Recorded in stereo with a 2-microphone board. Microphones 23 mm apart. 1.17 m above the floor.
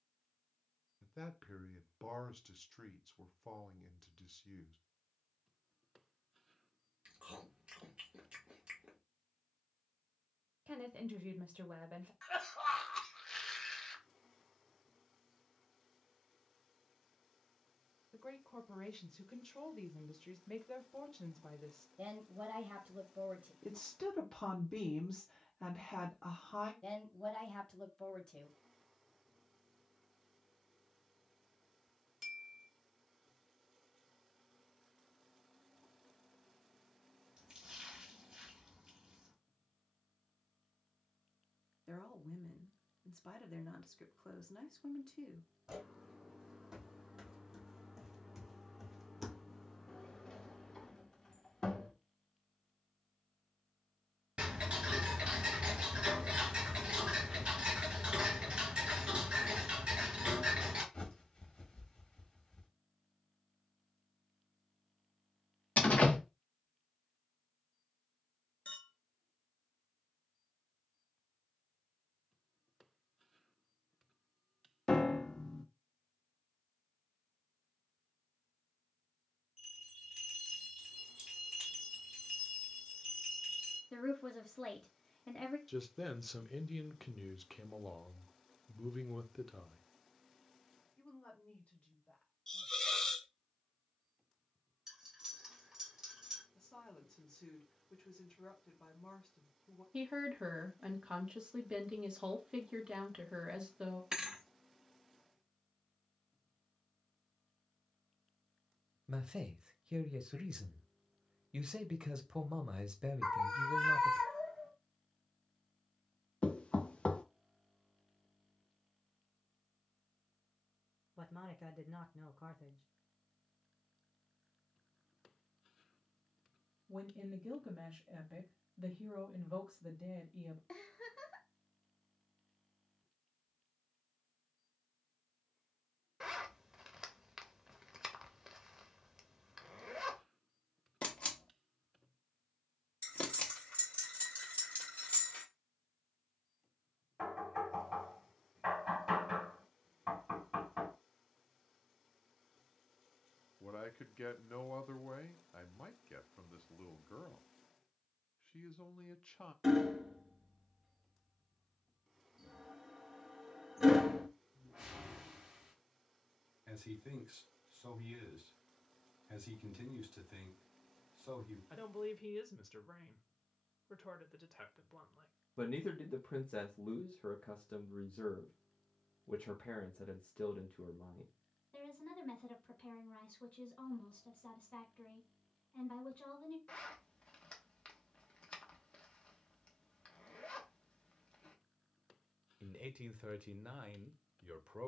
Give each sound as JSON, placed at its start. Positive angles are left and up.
{"t": 1.0, "sound": "a man speaking", "side_deg": 15, "distance_m": 0.7}
{"t": 7.0, "sound": "chewing", "side_deg": -50, "distance_m": 1.4}
{"t": 10.7, "sound": "a woman speaking", "side_deg": -85, "distance_m": 0.9}
{"t": 12.2, "sound": "a cough", "side_deg": 25, "distance_m": 1.1}
{"t": 18.1, "sound": "a woman speaking", "side_deg": 25, "distance_m": 0.9}
{"t": 22.0, "sound": "a woman speaking", "side_deg": -75, "distance_m": 1.2}
{"t": 23.6, "sound": "a woman speaking", "side_deg": 25, "distance_m": 0.7}
{"t": 26.8, "sound": "a woman speaking", "side_deg": 25, "distance_m": 1.1}
{"t": 32.2, "sound": "a bell", "side_deg": -15, "distance_m": 1.6}
{"t": 37.4, "sound": "a splash", "side_deg": -30, "distance_m": 1.7}
{"t": 41.9, "sound": "a woman speaking", "side_deg": 30, "distance_m": 0.8}
{"t": 45.7, "sound": "footsteps", "side_deg": -30, "distance_m": 2.0}
{"t": 49.9, "sound": "a sliding door", "side_deg": 20, "distance_m": 0.9}
{"t": 54.4, "sound": "ticking", "side_deg": -55, "distance_m": 2.0}
{"t": 60.9, "sound": "a bird", "side_deg": 55, "distance_m": 1.6}
{"t": 65.8, "sound": "a door slam", "side_deg": 80, "distance_m": 0.9}
{"t": 68.7, "sound": "a clink", "side_deg": 65, "distance_m": 0.8}
{"t": 74.9, "sound": "a piano", "side_deg": 30, "distance_m": 0.5}
{"t": 79.6, "sound": "a bell", "side_deg": -35, "distance_m": 1.9}
{"t": 83.9, "sound": "a woman speaking", "side_deg": 30, "distance_m": 0.6}
{"t": 85.7, "sound": "a man speaking", "side_deg": 5, "distance_m": 0.5}
{"t": 91.0, "sound": "a woman speaking", "side_deg": 75, "distance_m": 1.6}
{"t": 92.5, "sound": "a hiss", "side_deg": 25, "distance_m": 0.5}
{"t": 94.9, "sound": "cutlery clinking", "side_deg": -25, "distance_m": 1.7}
{"t": 96.5, "sound": "a woman speaking", "side_deg": 40, "distance_m": 1.3}
{"t": 99.9, "sound": "a woman speaking", "side_deg": -40, "distance_m": 1.2}
{"t": 104.1, "sound": "a thud", "side_deg": -35, "distance_m": 0.8}
{"t": 109.1, "sound": "a man speaking", "side_deg": -30, "distance_m": 0.7}
{"t": 113.2, "sound": "a scream", "side_deg": 5, "distance_m": 1.3}
{"t": 116.4, "sound": "knocking", "side_deg": 50, "distance_m": 0.5}
{"t": 121.2, "sound": "a man speaking", "side_deg": 5, "distance_m": 0.7}
{"t": 126.9, "sound": "a woman speaking", "side_deg": -35, "distance_m": 1.2}
{"t": 130.7, "sound": "a giggle", "side_deg": 35, "distance_m": 0.8}
{"t": 136.2, "sound": "a zipper", "side_deg": -20, "distance_m": 0.6}
{"t": 141.0, "sound": "a camera shutter", "side_deg": 60, "distance_m": 1.0}
{"t": 143.0, "sound": "cutlery clinking", "side_deg": 75, "distance_m": 1.6}
{"t": 147.2, "sound": "knocking", "side_deg": -25, "distance_m": 2.0}
{"t": 153.6, "sound": "a man speaking", "side_deg": 45, "distance_m": 0.5}
{"t": 159.6, "sound": "hammering", "side_deg": -20, "distance_m": 0.5}
{"t": 164.5, "sound": "a whoosh", "side_deg": -30, "distance_m": 1.6}
{"t": 166.7, "sound": "a man speaking", "side_deg": -40, "distance_m": 1.7}
{"t": 171.7, "sound": "a woman speaking", "side_deg": 10, "distance_m": 0.7}
{"t": 175.6, "sound": "a man speaking", "side_deg": 55, "distance_m": 0.6}
{"t": 181.7, "sound": "a woman speaking", "side_deg": 75, "distance_m": 1.8}
{"t": 186.7, "sound": "a zipper", "side_deg": 55, "distance_m": 1.0}
{"t": 192.6, "sound": "a man speaking", "side_deg": -50, "distance_m": 0.5}